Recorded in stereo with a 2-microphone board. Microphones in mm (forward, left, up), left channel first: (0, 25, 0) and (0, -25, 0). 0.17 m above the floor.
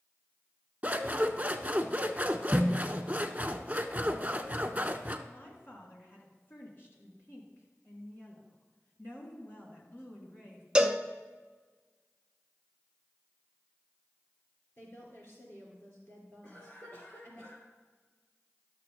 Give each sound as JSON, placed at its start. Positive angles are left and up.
{"t": 0.8, "sound": "scissors", "side_deg": -30, "distance_m": 0.6}
{"t": 5.3, "sound": "a woman speaking", "side_deg": 45, "distance_m": 2.5}
{"t": 10.8, "sound": "a cowbell", "side_deg": -15, "distance_m": 0.5}
{"t": 14.8, "sound": "a woman speaking", "side_deg": 50, "distance_m": 3.0}
{"t": 16.4, "sound": "a cough", "side_deg": 45, "distance_m": 3.5}